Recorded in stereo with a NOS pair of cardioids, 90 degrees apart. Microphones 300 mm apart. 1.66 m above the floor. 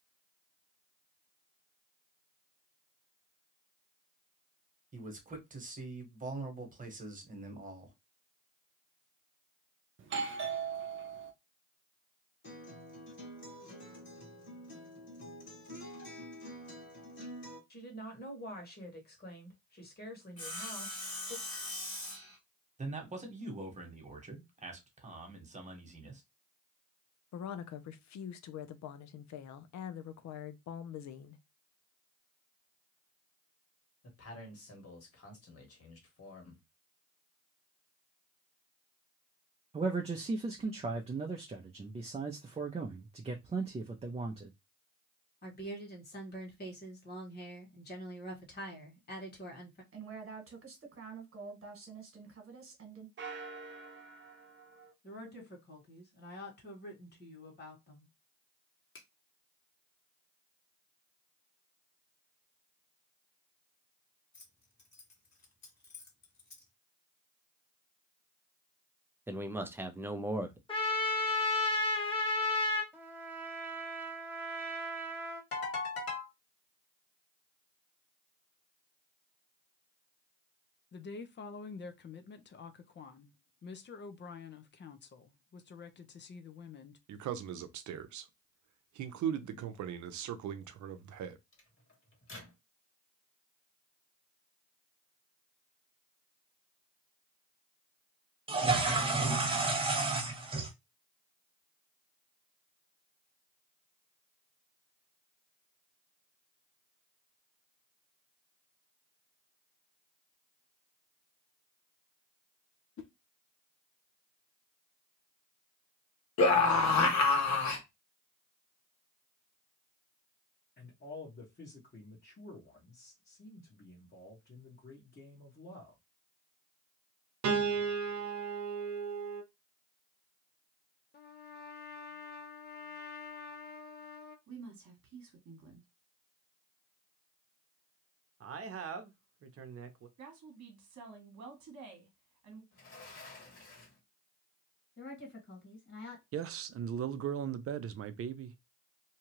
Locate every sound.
4.9 s a man speaking: 25° right, 1.3 m
10.0 s a doorbell: 40° right, 0.7 m
12.4 s a guitar: 40° left, 1.6 m
17.7 s a woman speaking: 30° left, 1.4 m
20.4 s sawing: 25° left, 1.4 m
22.8 s a man speaking: 25° right, 1.3 m
27.3 s a woman speaking: 65° left, 0.6 m
34.0 s a man speaking: 50° left, 1.6 m
39.7 s a man speaking: 20° right, 0.6 m
45.4 s a woman speaking: 35° left, 1.7 m
49.9 s a woman speaking: 45° right, 1.4 m
53.2 s a bell: 40° right, 0.6 m
55.0 s a woman speaking: 35° left, 1.7 m
59.0 s a finger snap: 45° left, 1.4 m
64.3 s keys jangling: 40° left, 1.8 m
69.3 s a man speaking: 5° right, 0.6 m
70.7 s a trumpet: 20° left, 1.0 m
72.9 s a trumpet: 5° right, 1.2 m
75.5 s a ringtone: 50° left, 1.7 m
80.9 s a woman speaking: 40° left, 0.6 m
87.1 s a man speaking: 70° right, 0.7 m
91.5 s a microwave: 45° left, 1.8 m
98.5 s a toilet flushing: 20° right, 1.2 m
113.0 s a whoosh: 45° left, 0.6 m
116.4 s a scream: 65° left, 1.3 m
120.8 s a man speaking: 35° left, 1.2 m
127.4 s a piano: 60° right, 0.8 m
131.1 s a trumpet: 35° left, 0.6 m
134.5 s a woman speaking: 55° right, 1.2 m
138.4 s a man speaking: 50° right, 0.8 m
140.2 s a woman speaking: 60° right, 1.1 m
142.7 s a sliding door: 45° left, 1.7 m
145.0 s a woman speaking: 40° left, 1.9 m
146.3 s a man speaking: 50° right, 0.5 m